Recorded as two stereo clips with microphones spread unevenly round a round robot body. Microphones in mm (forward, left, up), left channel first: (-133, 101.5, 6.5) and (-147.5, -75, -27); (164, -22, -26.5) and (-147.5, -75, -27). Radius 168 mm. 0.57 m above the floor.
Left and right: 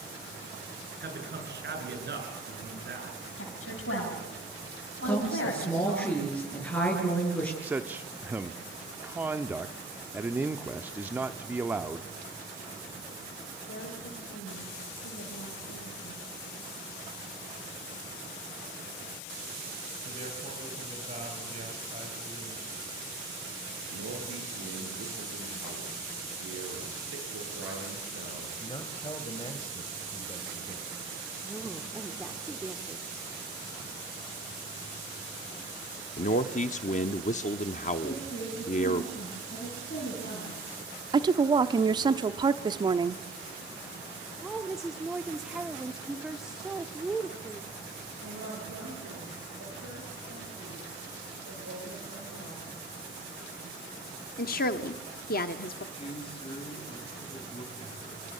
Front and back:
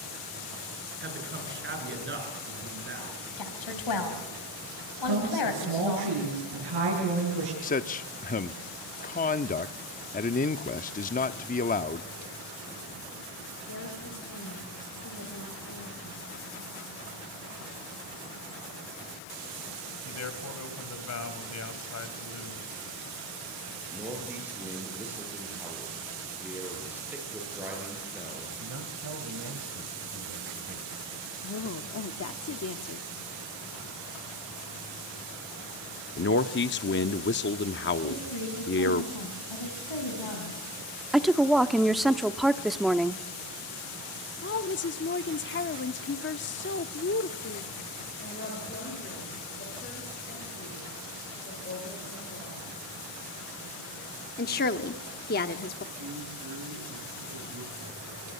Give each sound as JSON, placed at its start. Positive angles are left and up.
{"t": 1.0, "sound": "a man speaking", "azimuth_deg": -115, "distance_m": 8.0}
{"t": 3.4, "sound": "a woman speaking", "azimuth_deg": 40, "distance_m": 3.5}
{"t": 5.0, "sound": "a woman speaking", "azimuth_deg": 170, "distance_m": 6.5}
{"t": 7.6, "sound": "a man speaking", "azimuth_deg": -35, "distance_m": 0.7}
{"t": 13.7, "sound": "a woman speaking", "azimuth_deg": 55, "distance_m": 3.0}
{"t": 20.1, "sound": "a man speaking", "azimuth_deg": -25, "distance_m": 3.5}
{"t": 23.9, "sound": "a man speaking", "azimuth_deg": -85, "distance_m": 9.0}
{"t": 28.6, "sound": "a man speaking", "azimuth_deg": 150, "distance_m": 2.5}
{"t": 31.4, "sound": "a woman speaking", "azimuth_deg": -15, "distance_m": 0.9}
{"t": 36.2, "sound": "a man speaking", "azimuth_deg": 40, "distance_m": 0.7}
{"t": 38.0, "sound": "a woman speaking", "azimuth_deg": 15, "distance_m": 4.5}
{"t": 41.1, "sound": "a woman speaking", "azimuth_deg": -80, "distance_m": 0.7}
{"t": 44.4, "sound": "a woman speaking", "azimuth_deg": -20, "distance_m": 0.8}
{"t": 48.2, "sound": "a woman speaking", "azimuth_deg": -50, "distance_m": 9.5}
{"t": 54.4, "sound": "a woman speaking", "azimuth_deg": 60, "distance_m": 0.9}
{"t": 55.9, "sound": "a man speaking", "azimuth_deg": 145, "distance_m": 6.0}